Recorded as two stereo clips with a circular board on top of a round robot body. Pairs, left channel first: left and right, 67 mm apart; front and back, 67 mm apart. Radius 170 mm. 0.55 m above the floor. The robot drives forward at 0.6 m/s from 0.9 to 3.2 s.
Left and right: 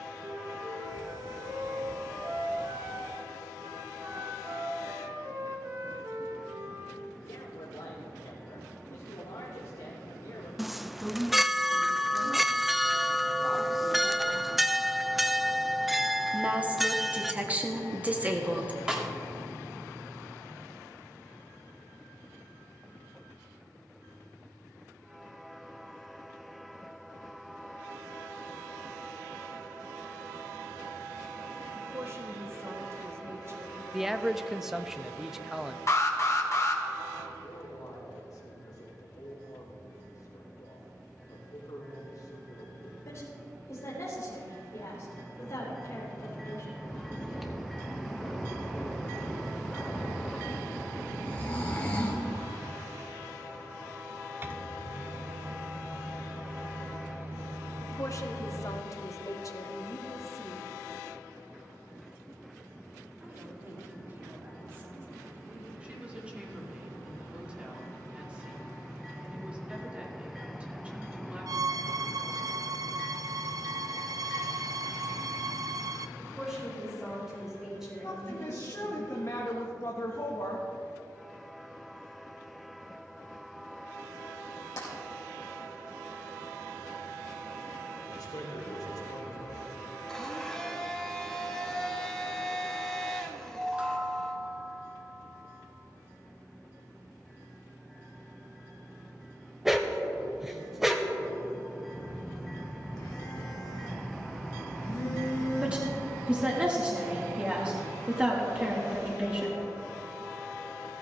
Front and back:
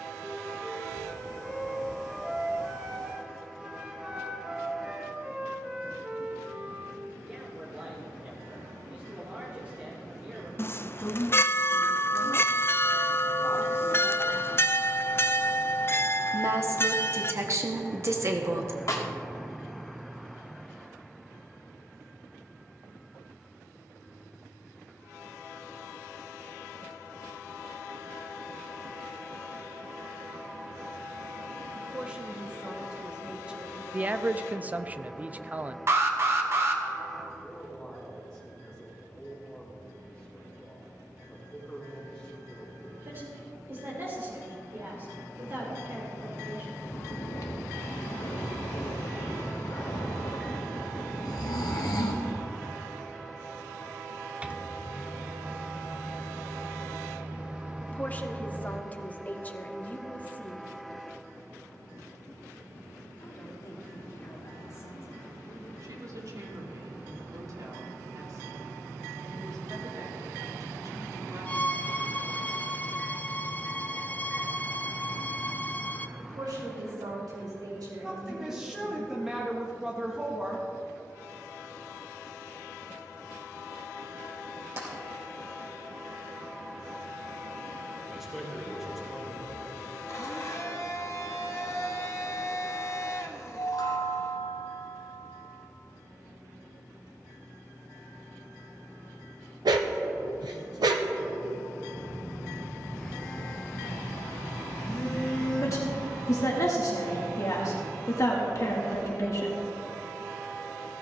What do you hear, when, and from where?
0.2 s a flute: 75° right, 2.5 m; by 7.0 s 110° right, 2.5 m
7.2 s a man speaking: 115° left, 2 m
10.6 s a chime: 5° right, 0.5 m
16.3 s a woman speaking: 155° right, 1.1 m
18.9 s a snare drum: 15° right, 2 m
31.8 s a woman speaking: 115° right, 1.2 m
33.9 s a man speaking: 165° right, 0.7 m
35.9 s an alarm: 130° left, 1.4 m
37.4 s a man speaking: 85° left, 3.5 m
43.0 s a woman speaking: 130° left, 3.5 m
46.8 s snoring: straight ahead, 2 m
51.2 s snoring: 25° left, 1.3 m
54.4 s a microwave: 125° right, 0.8 m
57.8 s a woman speaking: 60° left, 1.2 m
63.2 s a woman speaking: 40° right, 4 m
65.8 s a woman speaking: 160° right, 3 m
71.5 s a violin: 65° right, 0.6 m
76.2 s a woman speaking: 175° right, 4.5 m
78.0 s a woman speaking: 100° left, 1.6 m
84.8 s tapping: 130° left, 2.5 m
88.1 s a man speaking: 95° left, 3 m
90.1 s a blender: 10° left, 1.7 m
93.6 s a chime: 20° right, 0.9 m
99.7 s a dog barking: 175° right, 0.7 m
101.9 s a phone buzzing: 70° left, 1.8 m
105.6 s a woman speaking: 20° right, 2 m